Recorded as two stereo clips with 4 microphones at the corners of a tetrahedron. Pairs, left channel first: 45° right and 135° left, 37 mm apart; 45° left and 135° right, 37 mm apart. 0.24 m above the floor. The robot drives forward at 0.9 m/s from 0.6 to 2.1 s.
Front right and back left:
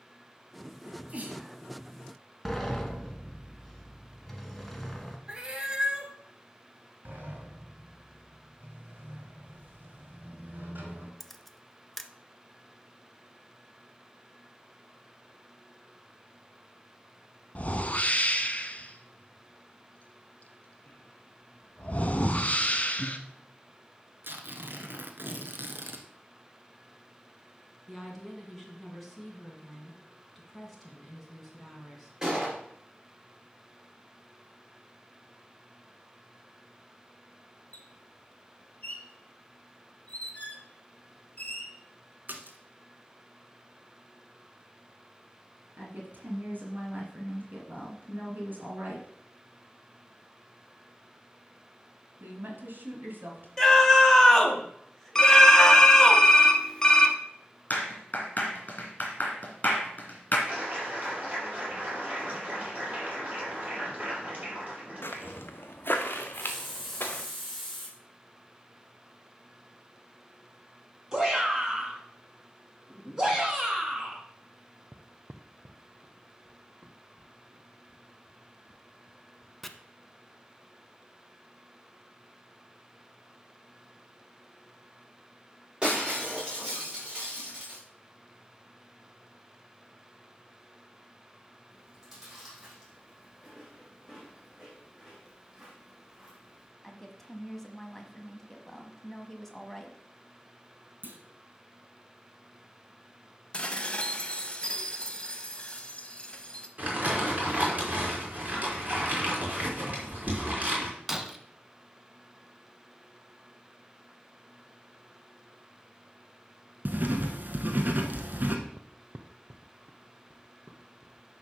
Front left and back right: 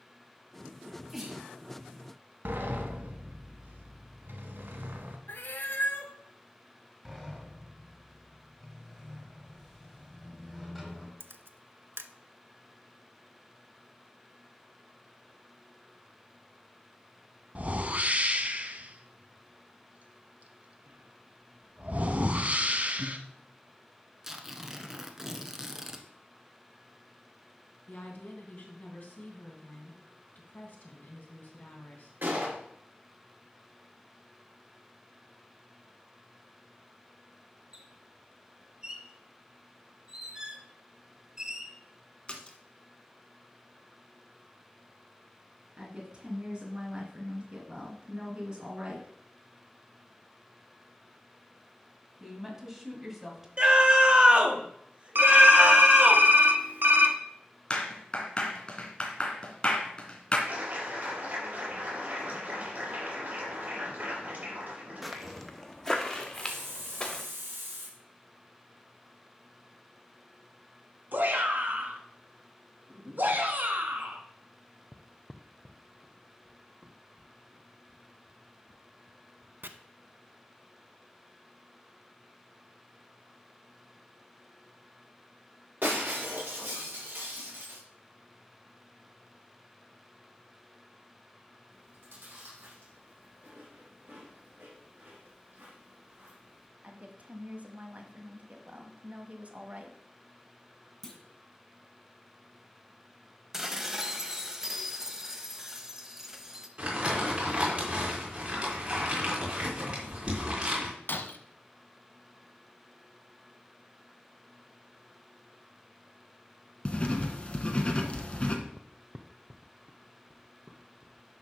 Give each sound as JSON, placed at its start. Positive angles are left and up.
{"t": 0.8, "sound": "a sneeze", "azimuth_deg": 140, "distance_m": 1.7}
{"t": 2.5, "sound": "a sliding door", "azimuth_deg": -130, "distance_m": 1.1}
{"t": 5.3, "sound": "a cat meowing", "azimuth_deg": 70, "distance_m": 1.0}
{"t": 7.0, "sound": "a sliding door", "azimuth_deg": 140, "distance_m": 2.5}
{"t": 11.2, "sound": "a camera shutter", "azimuth_deg": -130, "distance_m": 0.5}
{"t": 17.6, "sound": "a whoosh", "azimuth_deg": -90, "distance_m": 0.8}
{"t": 24.2, "sound": "tearing paper", "azimuth_deg": 150, "distance_m": 1.1}
{"t": 27.9, "sound": "a woman speaking", "azimuth_deg": 45, "distance_m": 2.5}
{"t": 32.2, "sound": "a gunshot", "azimuth_deg": -155, "distance_m": 4.0}
{"t": 37.7, "sound": "a squeak", "azimuth_deg": -65, "distance_m": 1.2}
{"t": 42.3, "sound": "a splash", "azimuth_deg": 110, "distance_m": 1.3}
{"t": 45.8, "sound": "a woman speaking", "azimuth_deg": 165, "distance_m": 3.5}
{"t": 52.2, "sound": "a woman speaking", "azimuth_deg": 150, "distance_m": 2.5}
{"t": 53.6, "sound": "a scream", "azimuth_deg": -115, "distance_m": 1.7}
{"t": 55.1, "sound": "typing on a keyboard", "azimuth_deg": -125, "distance_m": 1.3}
{"t": 57.7, "sound": "a clap", "azimuth_deg": -10, "distance_m": 2.5}
{"t": 60.5, "sound": "a clap", "azimuth_deg": -175, "distance_m": 5.0}
{"t": 65.0, "sound": "footsteps", "azimuth_deg": -45, "distance_m": 0.8}
{"t": 66.3, "sound": "a hiss", "azimuth_deg": -145, "distance_m": 2.5}
{"t": 71.1, "sound": "a shout", "azimuth_deg": -155, "distance_m": 2.5}
{"t": 74.9, "sound": "footsteps", "azimuth_deg": 100, "distance_m": 0.9}
{"t": 79.6, "sound": "chopping", "azimuth_deg": -130, "distance_m": 0.7}
{"t": 85.8, "sound": "breaking glass", "azimuth_deg": -160, "distance_m": 5.5}
{"t": 91.7, "sound": "chewing", "azimuth_deg": -155, "distance_m": 5.0}
{"t": 96.8, "sound": "a woman speaking", "azimuth_deg": -125, "distance_m": 1.4}
{"t": 101.0, "sound": "a clunk", "azimuth_deg": 130, "distance_m": 1.6}
{"t": 103.5, "sound": "dishes clattering", "azimuth_deg": -60, "distance_m": 1.0}
{"t": 106.8, "sound": "crumpling", "azimuth_deg": 175, "distance_m": 3.5}
{"t": 111.1, "sound": "breaking glass", "azimuth_deg": 55, "distance_m": 0.7}
{"t": 116.8, "sound": "writing", "azimuth_deg": 105, "distance_m": 1.1}
{"t": 118.8, "sound": "footsteps", "azimuth_deg": 175, "distance_m": 0.8}